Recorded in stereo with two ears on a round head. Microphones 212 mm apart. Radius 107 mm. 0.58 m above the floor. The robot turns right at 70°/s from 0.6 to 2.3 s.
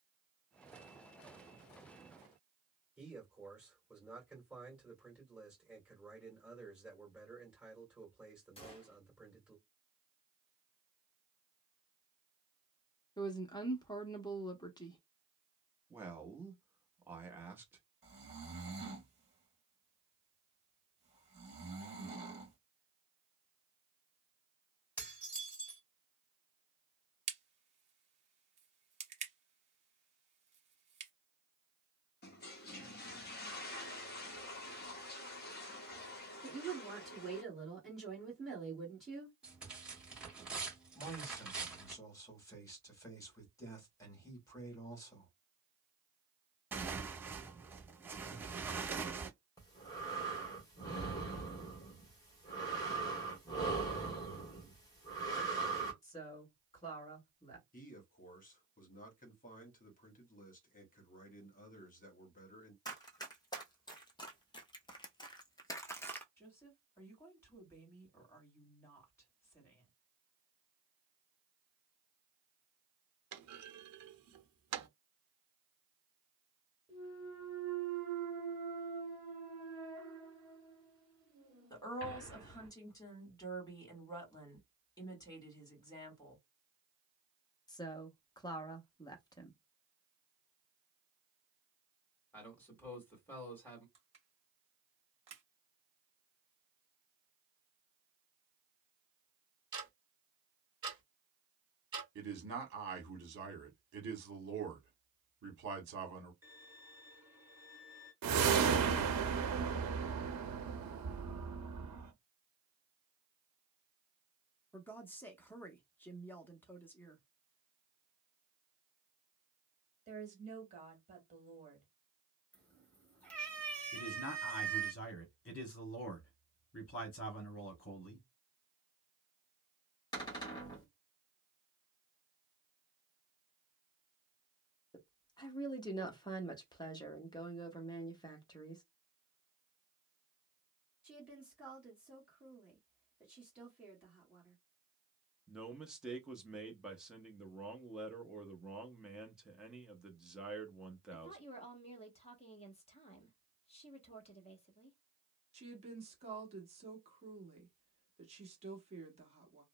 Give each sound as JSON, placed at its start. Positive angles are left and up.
{"t": 3.0, "sound": "a man speaking", "side_deg": -5, "distance_m": 1.8}
{"t": 8.6, "sound": "a gunshot", "side_deg": 25, "distance_m": 1.0}
{"t": 13.2, "sound": "a woman speaking", "side_deg": 15, "distance_m": 0.6}
{"t": 15.9, "sound": "a man speaking", "side_deg": -10, "distance_m": 0.8}
{"t": 18.0, "sound": "snoring", "side_deg": -30, "distance_m": 1.4}
{"t": 25.0, "sound": "dishes clattering", "side_deg": 5, "distance_m": 1.8}
{"t": 27.3, "sound": "a crack", "side_deg": -30, "distance_m": 0.9}
{"t": 32.2, "sound": "a toilet flushing", "side_deg": 40, "distance_m": 0.7}
{"t": 36.4, "sound": "a woman speaking", "side_deg": 0, "distance_m": 1.5}
{"t": 39.4, "sound": "tearing paper", "side_deg": -5, "distance_m": 1.6}
{"t": 41.0, "sound": "a man speaking", "side_deg": 15, "distance_m": 1.6}
{"t": 46.7, "sound": "tearing paper", "side_deg": -10, "distance_m": 1.3}
{"t": 49.6, "sound": "breathing", "side_deg": 15, "distance_m": 1.1}
{"t": 56.0, "sound": "a woman speaking", "side_deg": 15, "distance_m": 2.0}
{"t": 57.7, "sound": "a man speaking", "side_deg": 35, "distance_m": 1.0}
{"t": 62.9, "sound": "running footsteps", "side_deg": 15, "distance_m": 1.5}
{"t": 66.4, "sound": "a woman speaking", "side_deg": 10, "distance_m": 1.9}
{"t": 73.3, "sound": "a clunk", "side_deg": -70, "distance_m": 0.7}
{"t": 76.9, "sound": "a clunk", "side_deg": -20, "distance_m": 2.0}
{"t": 81.7, "sound": "a woman speaking", "side_deg": 15, "distance_m": 1.8}
{"t": 87.7, "sound": "a woman speaking", "side_deg": 15, "distance_m": 0.6}
{"t": 92.3, "sound": "a man speaking", "side_deg": 10, "distance_m": 1.7}
{"t": 94.0, "sound": "crushing", "side_deg": -25, "distance_m": 1.4}
{"t": 99.7, "sound": "ticking", "side_deg": -20, "distance_m": 2.0}
{"t": 102.2, "sound": "a man speaking", "side_deg": -50, "distance_m": 1.1}
{"t": 106.4, "sound": "a violin", "side_deg": -10, "distance_m": 1.4}
{"t": 108.2, "sound": "a whoosh", "side_deg": -70, "distance_m": 0.8}
{"t": 114.7, "sound": "a woman speaking", "side_deg": 10, "distance_m": 0.6}
{"t": 120.1, "sound": "a woman speaking", "side_deg": -30, "distance_m": 1.3}
{"t": 122.5, "sound": "a cat meowing", "side_deg": 5, "distance_m": 1.1}
{"t": 123.9, "sound": "a man speaking", "side_deg": 35, "distance_m": 1.0}
{"t": 130.1, "sound": "a cupboard door", "side_deg": 15, "distance_m": 1.2}
{"t": 134.9, "sound": "a woman speaking", "side_deg": 15, "distance_m": 0.7}
{"t": 141.0, "sound": "a woman speaking", "side_deg": -5, "distance_m": 1.3}
{"t": 145.5, "sound": "a man speaking", "side_deg": -5, "distance_m": 0.6}
{"t": 151.1, "sound": "a woman speaking", "side_deg": 25, "distance_m": 0.8}
{"t": 155.5, "sound": "a woman speaking", "side_deg": -25, "distance_m": 0.9}